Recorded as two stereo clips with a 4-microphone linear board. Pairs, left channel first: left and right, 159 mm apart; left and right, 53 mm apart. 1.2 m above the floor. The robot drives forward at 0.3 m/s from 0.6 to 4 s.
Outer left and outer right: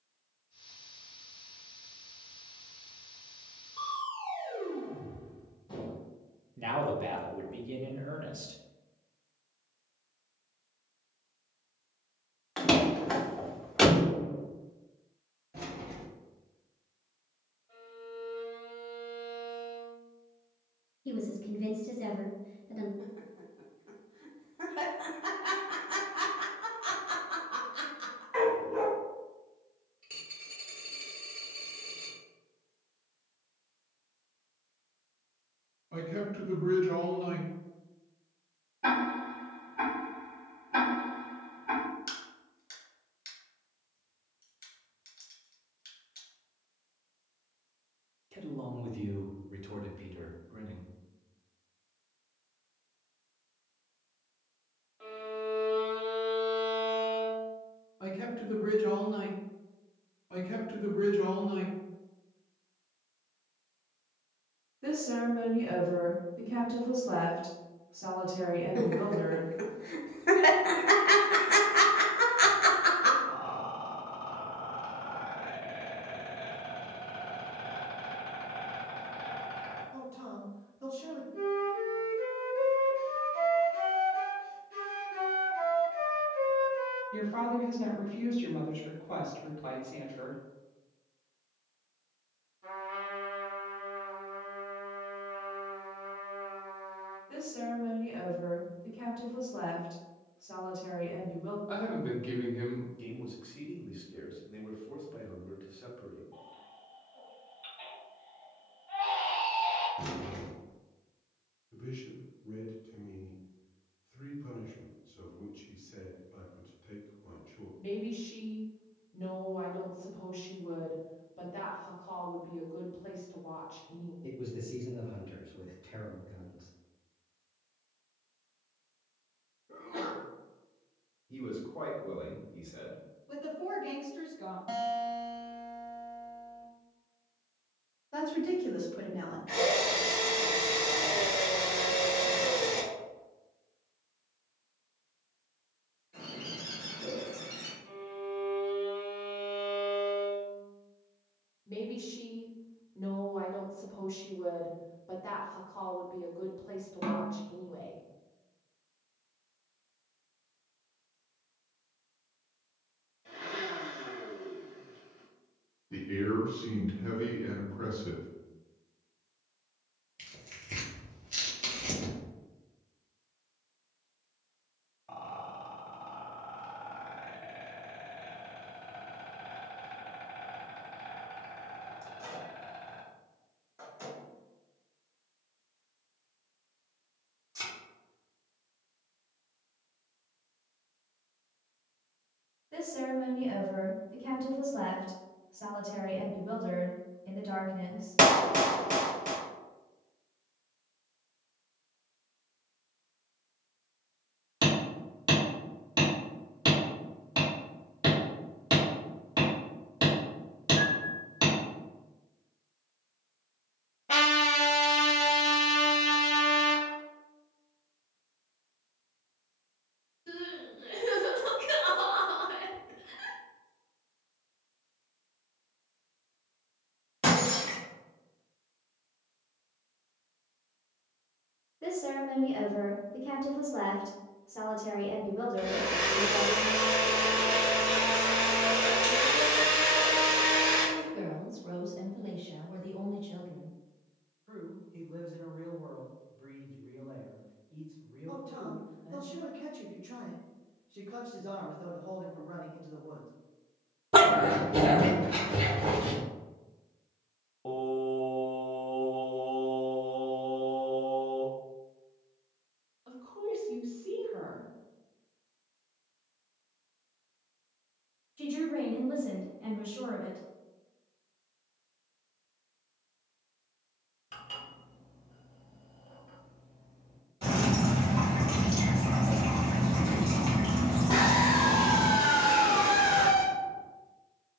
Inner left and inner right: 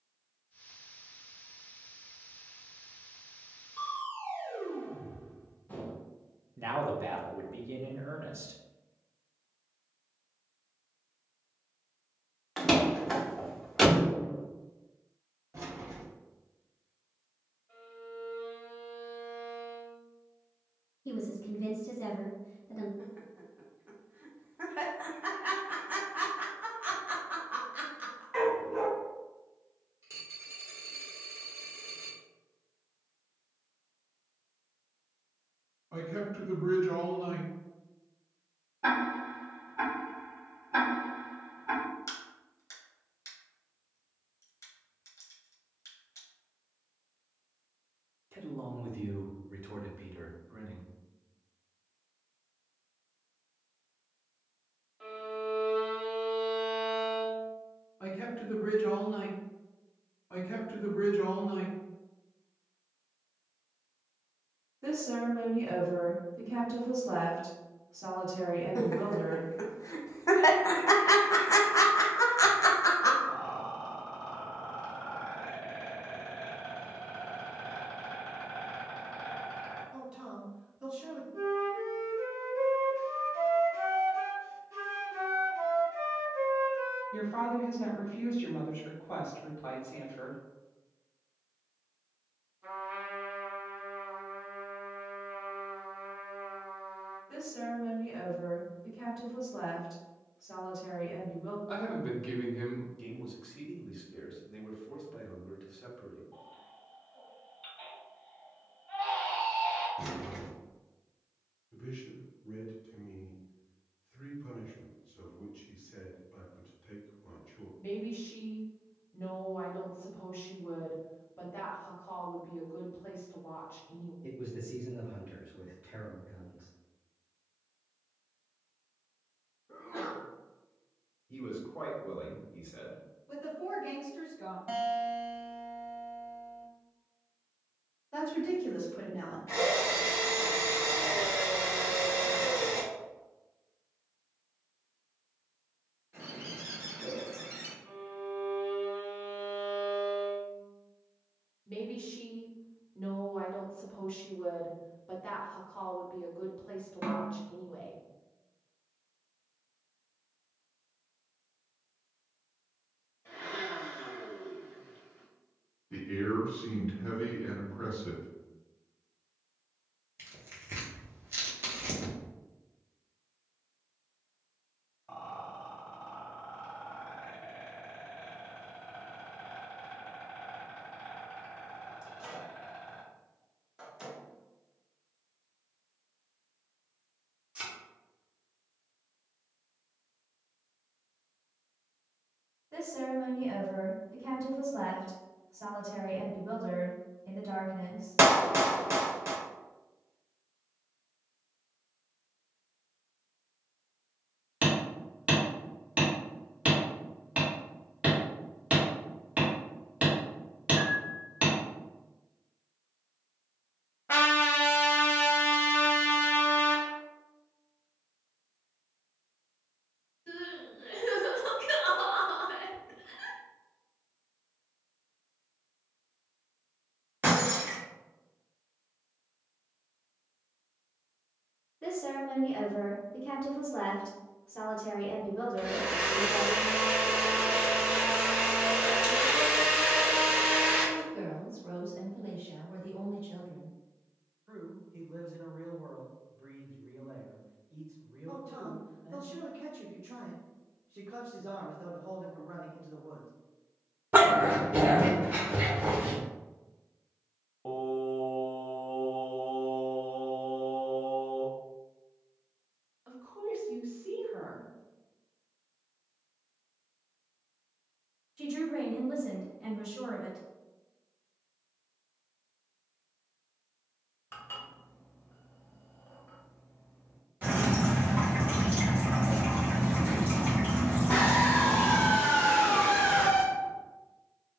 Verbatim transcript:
Now the battle would begin in earnest. He was as convinced as ever that un- I kept to the bridge all night. Get along with you, retorted Peter, grinning. I kept to the bridge all night. I kept to the bridge all night. This ceremony over, the captive was left, solitary and bewildered. Oh, Tom, they'll surely... Your father has not refused your mother's request, replied Sanford. This ceremony over, the captive was left, solitary and bewildered. I haven't been giving him... Game was exceedingly scarce, and they were forced by hunger to separate. The bishop read to me three punishments, of which he said I could take my choice. Maybe she... No, I don't suppose she would, but that Hakal would be a good place to watch anyway. It was the season of hunters with terrible guns. He was quite willing, he said. With the four gangsters gone. That's ridiculous, put in Ellen. Maybe she... No, I don't suppose she would, but that Hakal would be a good place to watch anyway. The air seemed heavy and oppressive. This ceremony over, the captive was left, solitary and bewildered, in the darkness. This ceremony over, the captive was left, solitary and bewildered, in the darkness. Two girls, Rose and Felicia, were the only children. True, he lives in a real world, breathes real air, eats real oh, food... Oh, Tom, and... they'll surely catch you if you try it. She clutched his arm as though to hold him from running into the woods. Of course you see her. She drew rein and listened, and was sure of it.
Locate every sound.
3.8 s crushing: 30° left (ahead or behind), 0.6 m
6.6 s a man speaking: 55° right (ahead or behind), 0.5 m
12.6 s a door slam: 5° left (ahead or behind), 0.5 m
15.5 s keys jangling: 75° right (ahead or behind), 1.0 m
17.7 s a violin: 25° left (ahead or behind), 1.6 m
21.1 s a woman speaking: 70° left (ahead or behind), 1.0 m
23.0 s laughter: 35° right (ahead or behind), 0.8 m
28.3 s a dog barking: 5° right (ahead or behind), 0.6 m
30.0 s a dropped coin: 60° right (ahead or behind), 1.2 m
35.9 s a man speaking: 85° right, 0.9 m
38.8 s ticking: 65° right (ahead or behind), 1.0 m
42.1 s a crack: 70° left (ahead or behind), 0.7 m
48.3 s a man speaking: 45° right (ahead or behind), 0.6 m
55.0 s a violin: 10° right (ahead or behind), 0.8 m
58.0 s a man speaking: 30° left (ahead or behind), 0.8 m
60.3 s a man speaking: 50° left (ahead or behind), 1.2 m
64.8 s a woman speaking: 85° right, 1.1 m
68.8 s laughter: 85° left, 0.5 m
73.3 s a rattle: 10° left (ahead or behind), 1.8 m
79.9 s a man speaking: 15° right (ahead or behind), 0.8 m
81.3 s a flute: 80° right, 0.6 m
87.1 s a woman speaking: 50° left (ahead or behind), 1.1 m
92.6 s a trumpet: 40° right (ahead or behind), 1.3 m
97.3 s a woman speaking: 5° right (ahead or behind), 1.4 m
101.7 s a man speaking: 10° left (ahead or behind), 0.9 m
103.0 s a man speaking: 10° left (ahead or behind), 0.8 m
106.3 s a baby crying: 15° left (ahead or behind), 2.0 m
110.0 s keys jangling: 5° right (ahead or behind), 0.7 m
111.7 s a man speaking: 10° left (ahead or behind), 1.8 m
117.8 s a woman speaking: 45° left (ahead or behind), 0.7 m
124.2 s a man speaking: 30° right (ahead or behind), 1.0 m
129.7 s a sneeze: 50° left (ahead or behind), 1.2 m
131.3 s a man speaking: 25° left (ahead or behind), 1.6 m
133.3 s a woman speaking: 35° left (ahead or behind), 1.4 m
134.7 s a guitar: 30° right (ahead or behind), 0.6 m
138.1 s a woman speaking: 25° left (ahead or behind), 1.7 m
139.5 s a drill: 65° left (ahead or behind), 1.5 m
146.1 s a bird: 65° right (ahead or behind), 1.3 m
147.8 s a violin: 30° left (ahead or behind), 1.5 m
151.7 s a woman speaking: 20° left (ahead or behind), 0.6 m
157.0 s a snare drum: 40° right (ahead or behind), 0.7 m
163.2 s a blender: 45° left (ahead or behind), 1.5 m
165.9 s a man speaking: 25° left (ahead or behind), 1.4 m
170.2 s tearing paper: 50° right (ahead or behind), 0.6 m
175.1 s a rattle: 15° left (ahead or behind), 2.0 m
182.0 s a microwave: 15° right (ahead or behind), 0.7 m
187.6 s a thud: 25° right (ahead or behind), 0.7 m
192.7 s a woman speaking: 75° right (ahead or behind), 1.7 m
198.2 s a clap: 55° right (ahead or behind), 0.8 m
204.6 s hammering: 25° right (ahead or behind), 0.9 m
210.8 s a piano: 50° right (ahead or behind), 0.7 m
214.1 s a trumpet: 45° left (ahead or behind), 0.6 m
220.3 s crying: 25° left (ahead or behind), 1.8 m
227.2 s breaking glass: 40° right (ahead or behind), 1.5 m
231.8 s a woman speaking: 15° left (ahead or behind), 1.4 m
235.6 s a blender: 25° right (ahead or behind), 1.0 m
241.0 s a woman speaking: 45° right (ahead or behind), 1.3 m
244.5 s a man speaking: 70° right (ahead or behind), 1.2 m
248.3 s a man speaking: 55° right (ahead or behind), 0.6 m
254.1 s a dog barking: 35° right (ahead or behind), 0.7 m
257.6 s singing: 35° left (ahead or behind), 0.5 m
263.1 s a woman speaking: 35° right (ahead or behind), 0.7 m
268.4 s a woman speaking: 10° right (ahead or behind), 1.4 m
274.3 s dishes clattering: 50° left (ahead or behind), 0.6 m
277.4 s dripping: 40° right (ahead or behind), 1.5 m
281.1 s a scream: 25° left (ahead or behind), 1.5 m